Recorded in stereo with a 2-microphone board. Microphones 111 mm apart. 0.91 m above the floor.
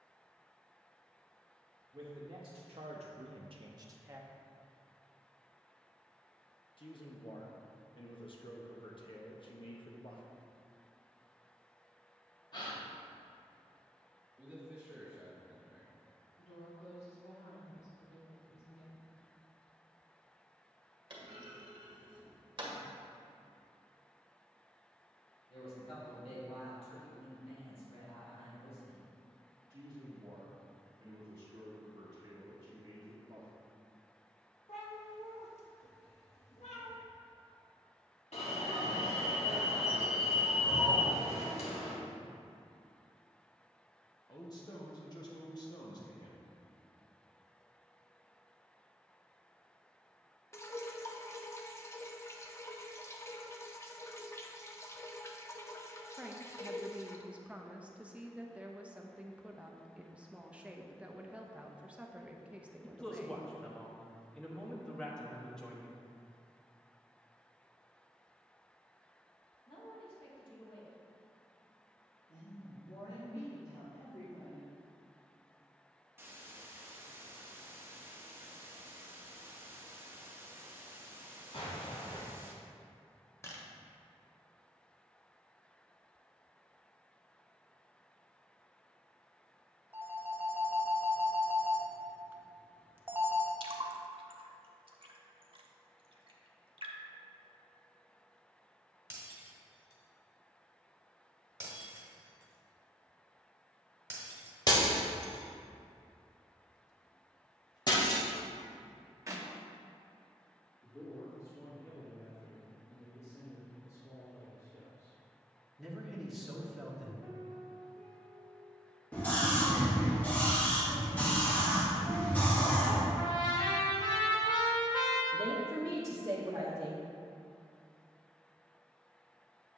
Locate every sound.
1.9 s a man speaking: 35° right (ahead or behind), 1.2 m; by 4.3 s 20° right (ahead or behind), 1.0 m
6.8 s a man speaking: 50° left (ahead or behind), 1.0 m
12.5 s a gasp: 40° left (ahead or behind), 1.3 m
14.4 s a man speaking: 10° right (ahead or behind), 2 m
16.4 s a woman speaking: 80° left, 1.9 m
21.1 s a clunk: 50° right (ahead or behind), 1.5 m
25.5 s a man speaking: 70° left (ahead or behind), 2.5 m
29.7 s a man speaking: 40° right (ahead or behind), 1.5 m
34.7 s a cat meowing: 80° left, 1.3 m
38.3 s an alarm: 75° left (ahead or behind), 1.7 m
44.3 s a man speaking: 40° left (ahead or behind), 1.2 m
50.5 s dripping: 25° left (ahead or behind), 0.6 m
56.2 s a woman speaking: 10° right (ahead or behind), 0.7 m
62.8 s a man speaking: 5° left (ahead or behind), 1.3 m
69.7 s a man speaking: 50° left (ahead or behind), 2 m
72.3 s a woman speaking: 65° left (ahead or behind), 2 m
76.2 s a hiss: 20° right (ahead or behind), 0.9 m
81.5 s an explosion: 60° left (ahead or behind), 2 m
83.4 s a camera shutter: 25° left (ahead or behind), 0.8 m
89.9 s a phone ringing: 20° right (ahead or behind), 0.6 m
93.6 s a splash: 50° right (ahead or behind), 0.8 m
99.1 s breaking glass: 20° right (ahead or behind), 1.4 m
104.7 s breaking glass: 40° left (ahead or behind), 1.2 m
109.3 s a clap: 30° right (ahead or behind), 1.1 m
110.8 s a man speaking: 30° left (ahead or behind), 2 m
115.8 s a man speaking: centre (ahead or behind), 1.5 m
117.2 s a piano: 25° right (ahead or behind), 1.5 m
119.1 s a scream: 15° left (ahead or behind), 1.2 m
123.2 s a trumpet: 45° left (ahead or behind), 1.4 m
125.3 s a woman speaking: 30° right (ahead or behind), 0.9 m